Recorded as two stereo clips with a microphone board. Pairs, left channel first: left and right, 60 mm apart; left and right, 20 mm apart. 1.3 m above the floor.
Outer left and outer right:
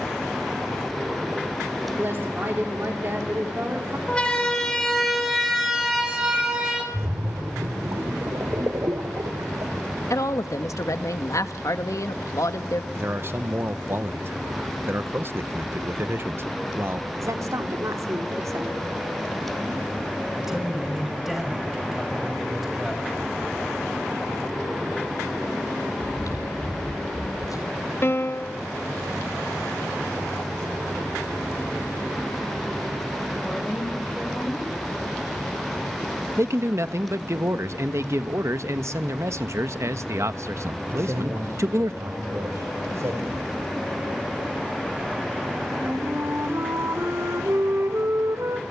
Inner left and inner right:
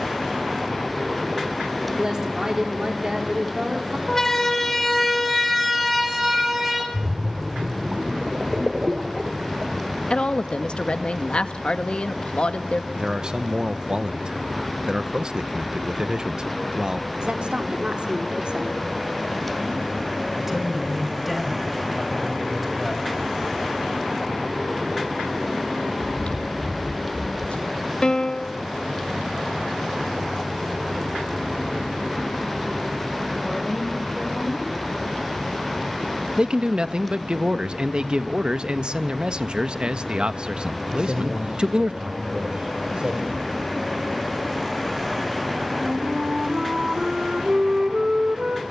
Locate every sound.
2.0 s a woman speaking: 40° right (ahead or behind), 3.5 m
4.1 s a siren: 20° left (ahead or behind), 5 m; by 6.8 s 15° right (ahead or behind), 8 m
6.9 s a splash: 70° right (ahead or behind), 2.5 m
10.1 s a woman speaking: 65° left (ahead or behind), 2 m
12.9 s a man speaking: 45° right (ahead or behind), 1.3 m
17.2 s a woman speaking: 65° right (ahead or behind), 4 m
20.4 s a man speaking: 5° right (ahead or behind), 6 m
26.0 s chewing: 85° left, 6.5 m
28.0 s a piano: 45° left (ahead or behind), 1.1 m
33.4 s a woman speaking: 5° left (ahead or behind), 5.5 m
36.4 s a man speaking: 55° right (ahead or behind), 1.4 m
40.9 s a man speaking: 55° right (ahead or behind), 4.5 m
45.7 s a flute: 55° right (ahead or behind), 3.5 m